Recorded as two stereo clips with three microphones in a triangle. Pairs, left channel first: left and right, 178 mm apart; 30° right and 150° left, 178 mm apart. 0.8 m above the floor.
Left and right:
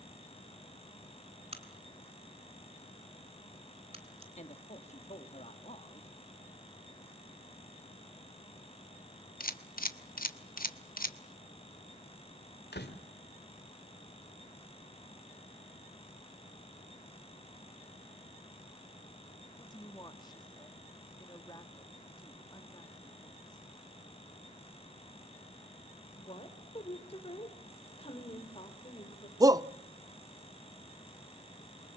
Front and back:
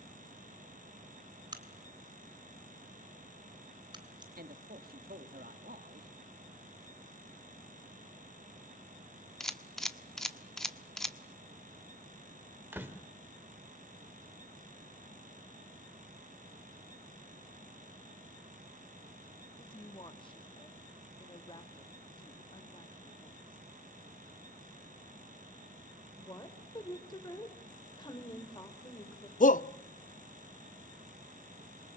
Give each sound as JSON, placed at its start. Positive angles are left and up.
{"t": 1.5, "sound": "a crack", "azimuth_deg": -145, "distance_m": 3.5}
{"t": 4.4, "sound": "a man speaking", "azimuth_deg": 135, "distance_m": 1.4}
{"t": 9.4, "sound": "a camera shutter", "azimuth_deg": 55, "distance_m": 1.4}
{"t": 12.7, "sound": "a door slam", "azimuth_deg": 70, "distance_m": 1.7}
{"t": 19.5, "sound": "a woman speaking", "azimuth_deg": 25, "distance_m": 1.8}
{"t": 26.2, "sound": "a woman speaking", "azimuth_deg": 35, "distance_m": 3.0}
{"t": 29.4, "sound": "a shout", "azimuth_deg": -25, "distance_m": 0.6}